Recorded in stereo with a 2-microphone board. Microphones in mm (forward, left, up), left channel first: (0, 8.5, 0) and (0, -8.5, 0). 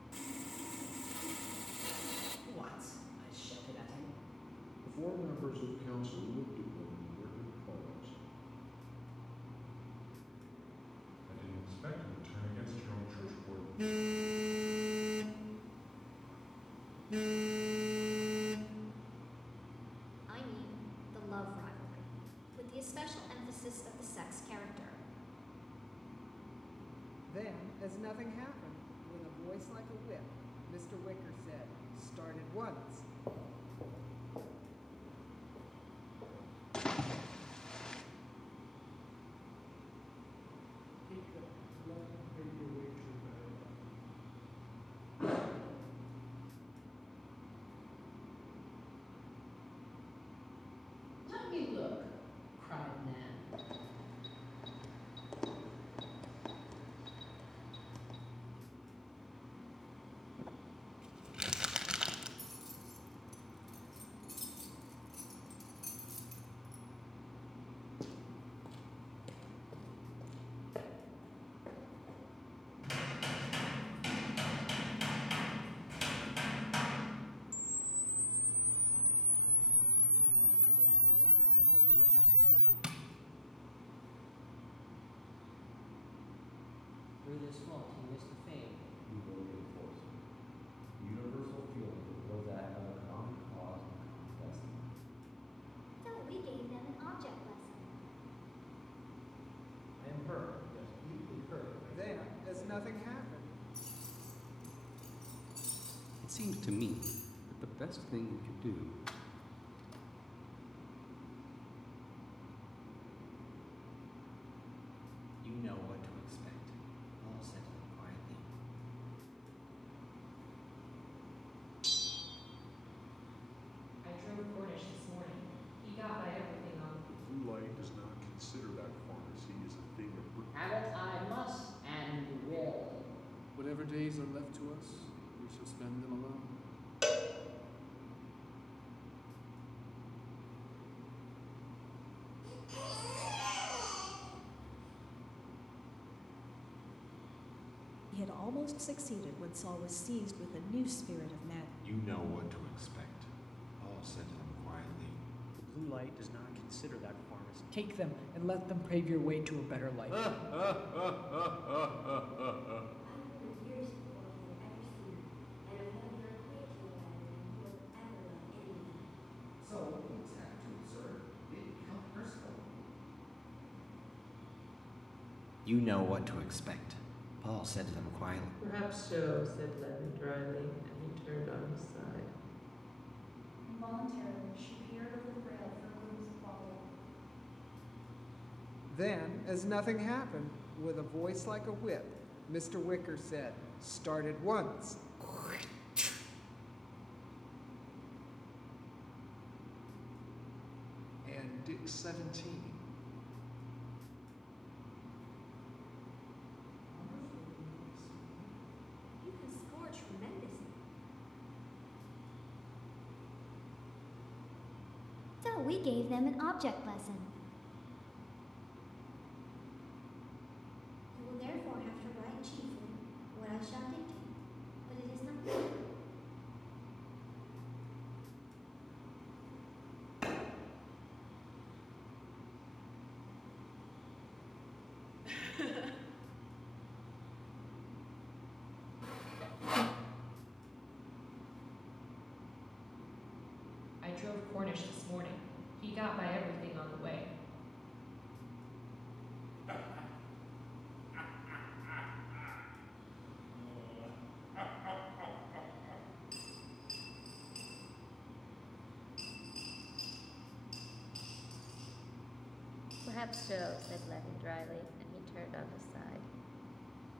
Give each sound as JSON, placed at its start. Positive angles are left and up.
{"t": 0.1, "sound": "sawing", "side_deg": 5, "distance_m": 0.7}
{"t": 2.5, "sound": "a man speaking", "side_deg": -20, "distance_m": 1.4}
{"t": 4.8, "sound": "a man speaking", "side_deg": 40, "distance_m": 1.3}
{"t": 11.3, "sound": "a man speaking", "side_deg": -60, "distance_m": 4.5}
{"t": 13.8, "sound": "a phone buzzing", "side_deg": -65, "distance_m": 0.5}
{"t": 20.3, "sound": "a woman speaking", "side_deg": -35, "distance_m": 2.0}
{"t": 27.3, "sound": "a woman speaking", "side_deg": -35, "distance_m": 0.6}
{"t": 33.3, "sound": "footsteps", "side_deg": -5, "distance_m": 1.2}
{"t": 36.7, "sound": "a splash", "side_deg": 65, "distance_m": 0.8}
{"t": 41.0, "sound": "a man speaking", "side_deg": 65, "distance_m": 1.7}
{"t": 45.2, "sound": "a thud", "side_deg": 75, "distance_m": 4.0}
{"t": 51.2, "sound": "a woman speaking", "side_deg": 15, "distance_m": 4.5}
{"t": 53.5, "sound": "keys jangling", "side_deg": 25, "distance_m": 1.0}
{"t": 60.4, "sound": "crumpling", "side_deg": -55, "distance_m": 0.7}
{"t": 62.4, "sound": "keys jangling", "side_deg": 0, "distance_m": 1.5}
{"t": 68.0, "sound": "footsteps", "side_deg": -15, "distance_m": 2.0}
{"t": 72.8, "sound": "hammering", "side_deg": 5, "distance_m": 2.0}
{"t": 77.5, "sound": "a camera shutter", "side_deg": -65, "distance_m": 0.6}
{"t": 82.8, "sound": "tapping", "side_deg": -70, "distance_m": 1.0}
{"t": 87.2, "sound": "a man speaking", "side_deg": 50, "distance_m": 1.4}
{"t": 89.1, "sound": "a man speaking", "side_deg": -80, "distance_m": 3.5}
{"t": 96.0, "sound": "a woman speaking", "side_deg": 75, "distance_m": 2.0}
{"t": 100.0, "sound": "a man speaking", "side_deg": 45, "distance_m": 2.5}
{"t": 101.9, "sound": "a woman speaking", "side_deg": 0, "distance_m": 1.1}
{"t": 103.7, "sound": "keys jangling", "side_deg": 65, "distance_m": 3.0}
{"t": 106.2, "sound": "a man speaking", "side_deg": -20, "distance_m": 0.8}
{"t": 109.1, "sound": "keys jangling", "side_deg": 45, "distance_m": 0.7}
{"t": 115.4, "sound": "a man speaking", "side_deg": 55, "distance_m": 1.9}
{"t": 121.8, "sound": "a bell", "side_deg": 0, "distance_m": 1.4}
{"t": 124.0, "sound": "a woman speaking", "side_deg": 5, "distance_m": 2.5}
{"t": 127.1, "sound": "a man speaking", "side_deg": 15, "distance_m": 1.2}
{"t": 130.5, "sound": "a man speaking", "side_deg": -35, "distance_m": 1.5}
{"t": 133.6, "sound": "a man speaking", "side_deg": -25, "distance_m": 0.9}
{"t": 137.0, "sound": "a cowbell", "side_deg": -20, "distance_m": 1.3}
{"t": 142.4, "sound": "a baby crying", "side_deg": 90, "distance_m": 5.0}
{"t": 148.1, "sound": "a woman speaking", "side_deg": -5, "distance_m": 0.7}
{"t": 151.8, "sound": "a man speaking", "side_deg": 60, "distance_m": 1.3}
{"t": 155.6, "sound": "a man speaking", "side_deg": 45, "distance_m": 0.7}
{"t": 157.7, "sound": "a man speaking", "side_deg": -50, "distance_m": 0.7}
{"t": 160.1, "sound": "laughter", "side_deg": 40, "distance_m": 1.0}
{"t": 163.1, "sound": "a woman speaking", "side_deg": 70, "distance_m": 5.0}
{"t": 169.6, "sound": "a man speaking", "side_deg": -30, "distance_m": 4.0}
{"t": 175.7, "sound": "a man speaking", "side_deg": -30, "distance_m": 0.7}
{"t": 178.6, "sound": "a woman speaking", "side_deg": 50, "distance_m": 2.5}
{"t": 183.6, "sound": "a woman speaking", "side_deg": 50, "distance_m": 5.5}
{"t": 188.9, "sound": "a woman speaking", "side_deg": 25, "distance_m": 0.6}
{"t": 195.2, "sound": "throat clearing", "side_deg": -75, "distance_m": 0.7}
{"t": 201.2, "sound": "a man speaking", "side_deg": 55, "distance_m": 1.2}
{"t": 206.8, "sound": "a woman speaking", "side_deg": 80, "distance_m": 6.5}
{"t": 209.2, "sound": "a woman speaking", "side_deg": 65, "distance_m": 1.8}
{"t": 215.4, "sound": "a woman speaking", "side_deg": 0, "distance_m": 0.8}
{"t": 221.1, "sound": "a woman speaking", "side_deg": -40, "distance_m": 2.5}
{"t": 225.4, "sound": "a whoosh", "side_deg": 20, "distance_m": 2.5}
{"t": 230.2, "sound": "a clap", "side_deg": -40, "distance_m": 4.5}
{"t": 235.2, "sound": "laughter", "side_deg": -65, "distance_m": 1.4}
{"t": 239.0, "sound": "sawing", "side_deg": 40, "distance_m": 0.5}
{"t": 244.0, "sound": "a woman speaking", "side_deg": -40, "distance_m": 3.0}
{"t": 249.7, "sound": "laughter", "side_deg": -35, "distance_m": 3.5}
{"t": 256.3, "sound": "a dropped coin", "side_deg": 70, "distance_m": 4.5}
{"t": 263.1, "sound": "a woman speaking", "side_deg": 35, "distance_m": 0.7}